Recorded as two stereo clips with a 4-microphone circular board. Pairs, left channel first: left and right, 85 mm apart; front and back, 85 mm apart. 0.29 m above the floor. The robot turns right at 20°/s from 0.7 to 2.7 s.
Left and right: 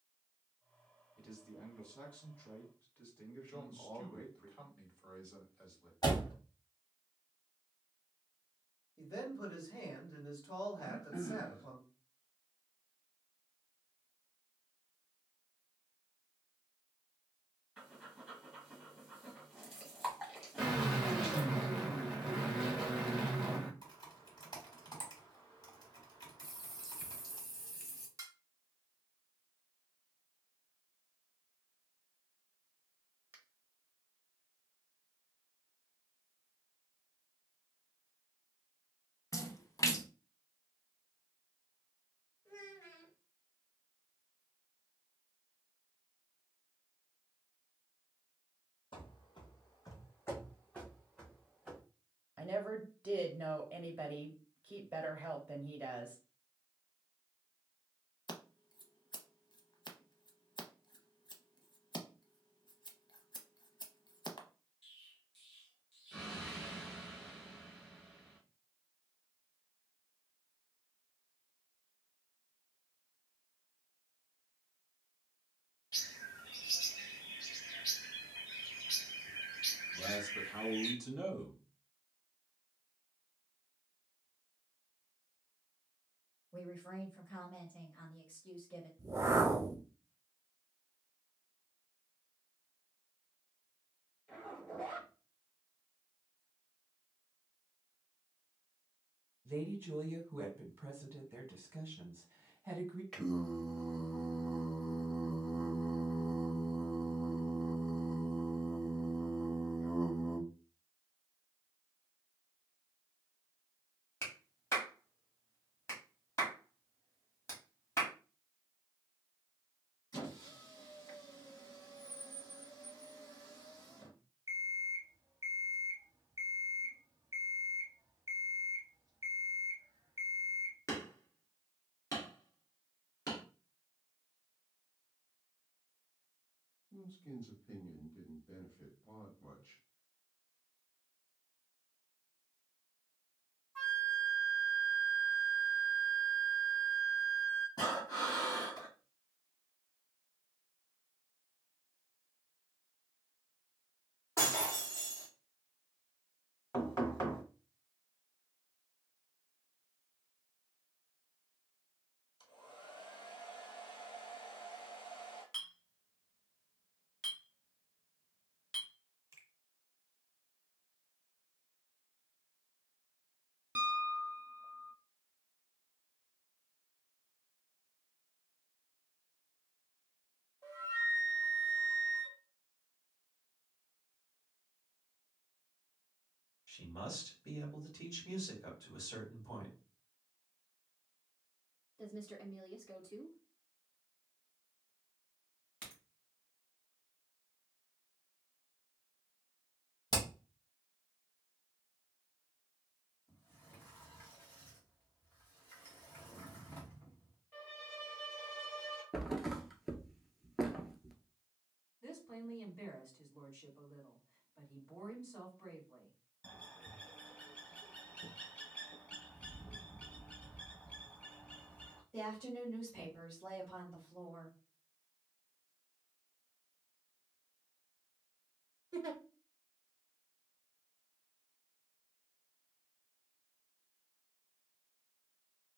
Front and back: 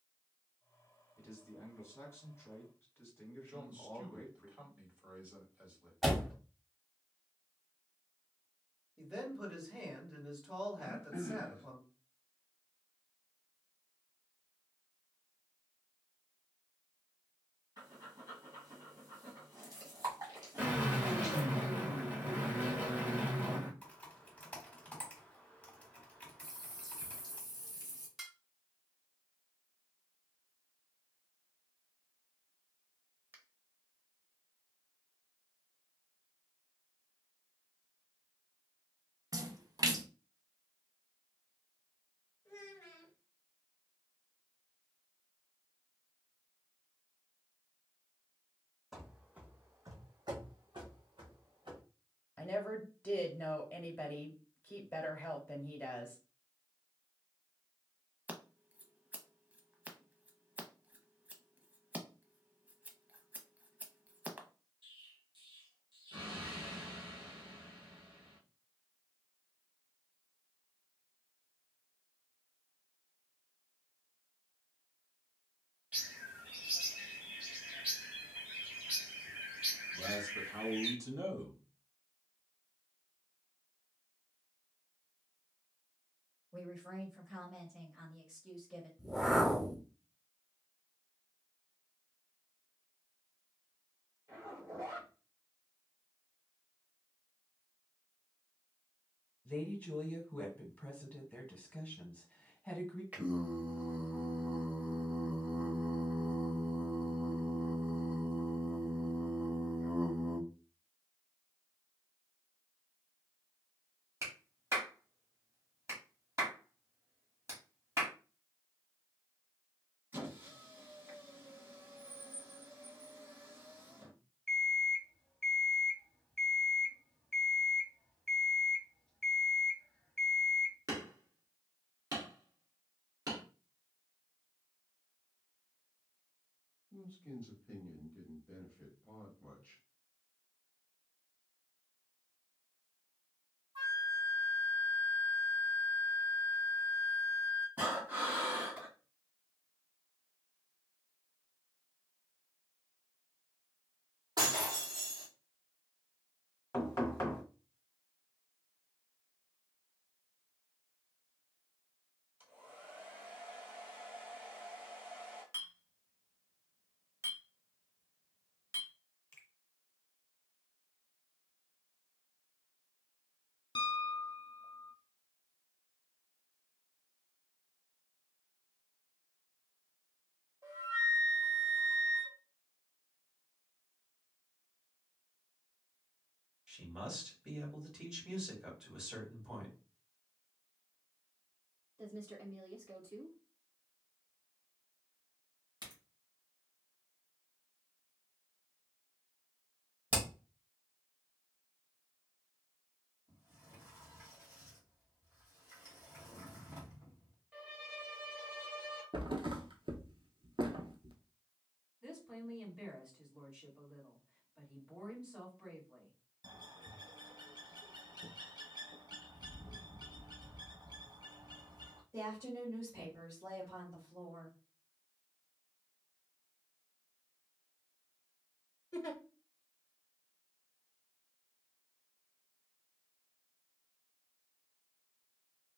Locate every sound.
1.2 s a man speaking: 5° left, 1.7 m; by 4.5 s 40° left, 1.7 m
3.5 s a man speaking: 135° left, 1.4 m
6.0 s a door slam: 90° left, 1.1 m
9.0 s a man speaking: 95° left, 1.5 m
10.8 s throat clearing: 50° left, 0.9 m
17.8 s breathing: straight behind, 1.9 m
20.6 s a drill: 165° right, 1.2 m
23.8 s typing on a keyboard: 70° left, 1.1 m
26.4 s a running tap: straight behind, 1.3 m
28.2 s dishes clattering: 95° right, 0.7 m
33.3 s a finger snap: 135° right, 0.8 m
39.3 s a splash: 135° left, 0.5 m
42.5 s a child speaking: 40° left, 1.6 m
48.9 s running footsteps: 90° left, 0.9 m; by 51.8 s straight behind, 1.8 m
52.4 s a woman speaking: 40° right, 1.1 m
58.3 s scissors: 110° left, 0.6 m
64.8 s an explosion: 175° left, 1.7 m
75.9 s a bird: 110° left, 1.6 m
79.9 s a man speaking: 175° right, 1.3 m
86.5 s a woman speaking: 110° left, 1.0 m
89.0 s a whoosh: 95° right, 0.6 m
94.3 s a zipper: 170° left, 1.9 m
99.5 s a woman speaking: 55° right, 1.3 m
103.1 s singing: 165° left, 1.0 m
114.2 s a clap: 135° left, 1.6 m
120.1 s a squeak: 120° left, 1.8 m
124.5 s an alarm clock: 75° right, 0.9 m
130.9 s hammering: 140° left, 1.6 m
136.9 s a man speaking: 55° left, 1.0 m
143.8 s a flute: 175° left, 2.5 m
147.8 s breathing: 115° left, 1.9 m
154.4 s breaking glass: 145° left, 2 m
156.7 s knocking: 45° left, 1.3 m
162.4 s a hair dryer: 110° left, 1.4 m
165.5 s a clink: 165° left, 0.7 m
169.3 s a finger snap: 55° right, 1.2 m
173.8 s a piano: 25° right, 0.7 m
180.6 s a flute: 140° left, 2.5 m
186.7 s a man speaking: 100° left, 1.5 m
192.0 s a woman speaking: 140° left, 1.8 m
195.8 s a crack: 170° left, 2.0 m
200.1 s hammering: 115° left, 1.5 m
203.3 s a sliding door: 140° left, 1.8 m
207.5 s a violin: 120° left, 1.7 m
209.1 s a thud: straight behind, 0.6 m
212.0 s a woman speaking: 110° left, 1.6 m
216.4 s a bird: 160° left, 0.6 m
222.1 s a woman speaking: 165° left, 1.8 m
228.9 s a giggle: 50° right, 0.7 m